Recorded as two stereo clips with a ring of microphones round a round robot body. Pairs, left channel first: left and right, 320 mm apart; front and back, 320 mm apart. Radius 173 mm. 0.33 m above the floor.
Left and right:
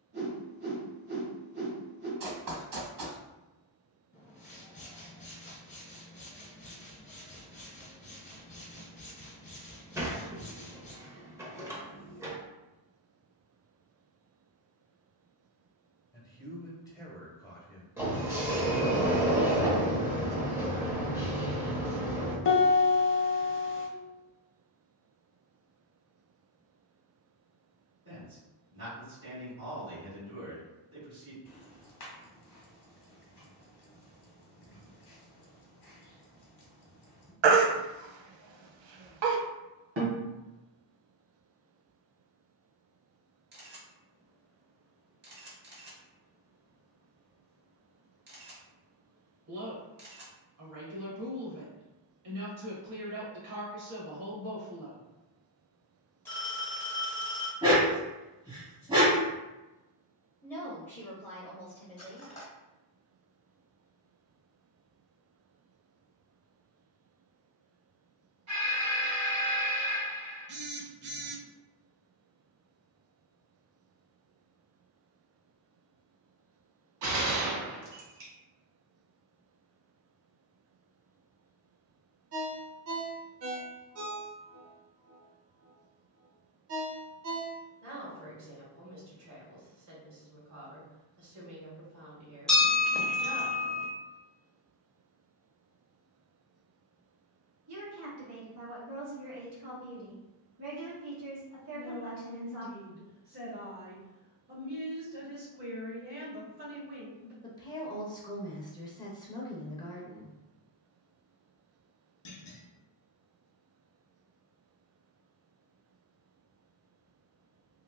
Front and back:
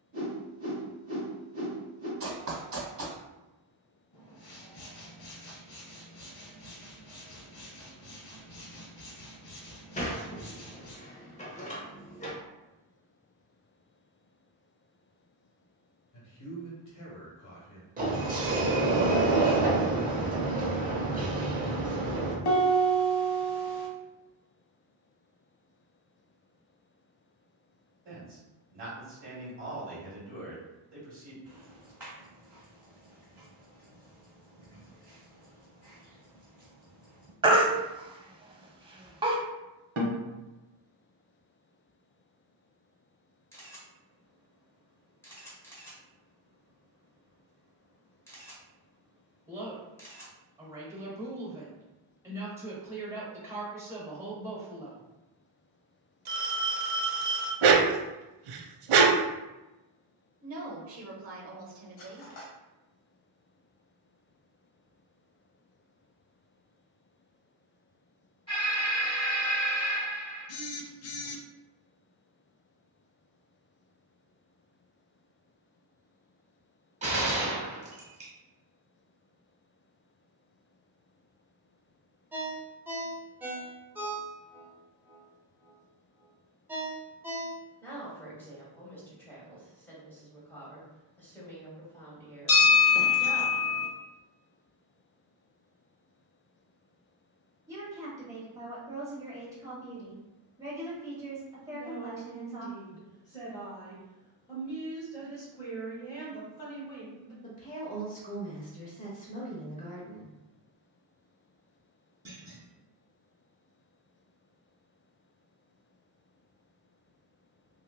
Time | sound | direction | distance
0.1 | a whoosh | 130° right | 1.3 m
2.2 | running footsteps | 135° right | 1.9 m
4.1 | a whoosh | 25° left | 1.4 m
9.9 | a sliding door | 25° right | 0.7 m
16.1 | a man speaking | 15° left | 1.3 m
18.0 | a sliding door | 160° right | 0.7 m
22.4 | a piano | 35° left | 0.6 m
28.1 | a man speaking | 125° right | 1.8 m
31.4 | ticking | 95° left | 1.2 m
37.4 | a baby crying | 105° right | 0.5 m
40.0 | a guitar | 140° right | 1.1 m
43.5 | a camera shutter | 75° right | 1.1 m
49.5 | a woman speaking | 100° right | 1.5 m
56.2 | a phone ringing | 165° left | 0.5 m
57.6 | a dog barking | 165° right | 0.5 m
60.4 | a woman speaking | 170° left | 1.1 m
62.0 | cutlery clinking | 20° left | 1.0 m
68.5 | an alarm | 70° right | 1.9 m
70.5 | a phone buzzing | 35° right | 0.5 m
77.0 | a gunshot | 110° right | 1.9 m
82.3 | a ringtone | 100° right | 0.7 m
87.8 | a woman speaking | 80° right | 1.7 m
92.5 | a bell | 5° left | 0.9 m
97.7 | a woman speaking | 105° right | 1.7 m
101.7 | a woman speaking | 65° right | 1.2 m
107.4 | a woman speaking | 30° left | 0.9 m
112.2 | a clunk | 100° left | 0.8 m